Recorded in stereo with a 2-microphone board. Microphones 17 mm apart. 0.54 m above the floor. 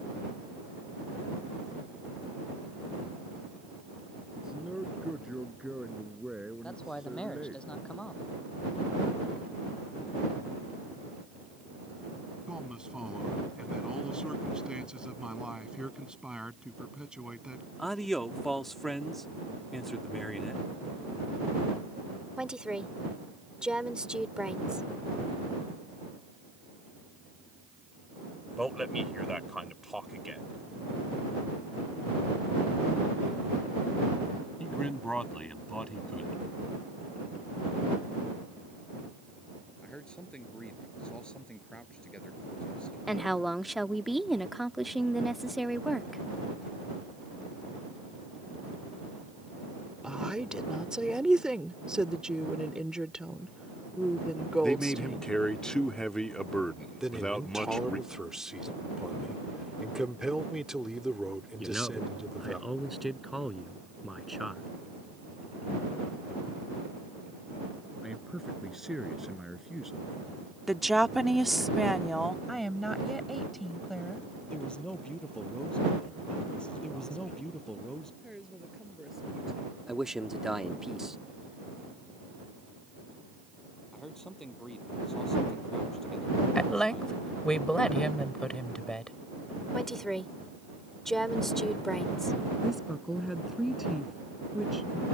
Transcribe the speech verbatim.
It's no good you're going away when That's why the so marriage late. does not come off. Calmness followed, and that all the circumstances of my life here conspired to perpetuate that. Adio, false friends, answered the marionette. twenty-three. German stewed brains. Don't let me hear that kind of talk again. He grinned broadly and thought he could. I heard something breathing, saw something crouched together close. And how long shall we be in accomplishing the necessary work? I did not say anything, said the Jew in an injured tone. Reuben Goldstein. They made him carry too heavy a burden then without much re- first season upon me, and compelled me to leave the road and you descend know, into the valley. I always did call you my child. I am perfectly serious in my refusal. The Japanese spaniel. I am not yet eighteen, Clara. There was no beautiful rose. There was no beautiful rose. Hers was a cumbrous feat. I wish him to die in peace. I heard something breathing. Saw something crouched together. At length, we bled him and put him to bed. twenty-three. German stewed brains. This buckle had three teeth, which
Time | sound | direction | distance
4.3 | a man speaking | 50° right (ahead or behind) | ?
6.6 | a man speaking | 75° left (ahead or behind) | ?
12.5 | a man speaking | 55° right (ahead or behind) | ?
17.8 | a man speaking | 15° left (ahead or behind) | ?
22.4 | a woman speaking | 60° right (ahead or behind) | ?
28.6 | a man speaking | 20° right (ahead or behind) | ?
34.6 | a man speaking | 75° left (ahead or behind) | ?
39.8 | a man speaking | 65° left (ahead or behind) | ?
43.1 | a woman speaking | 5° right (ahead or behind) | ?
50.0 | a woman speaking | 50° right (ahead or behind) | ?
54.6 | a man speaking | 45° left (ahead or behind) | ?
57.0 | a man speaking | 35° right (ahead or behind) | ?
61.6 | a man speaking | 10° right (ahead or behind) | ?
68.0 | a man speaking | 20° right (ahead or behind) | ?
70.7 | a woman speaking | 10° right (ahead or behind) | ?
72.5 | a woman speaking | centre (ahead or behind) | ?
74.5 | a man speaking | 80° left | ?
76.8 | a man speaking | 30° left (ahead or behind) | ?
78.2 | a woman speaking | 20° right (ahead or behind) | ?
79.9 | a man speaking | 25° right (ahead or behind) | ?
83.9 | a man speaking | 30° left (ahead or behind) | ?
86.5 | a woman speaking | 50° left (ahead or behind) | ?
89.7 | a woman speaking | 15° left (ahead or behind) | ?
92.6 | a woman speaking | 5° right (ahead or behind) | ?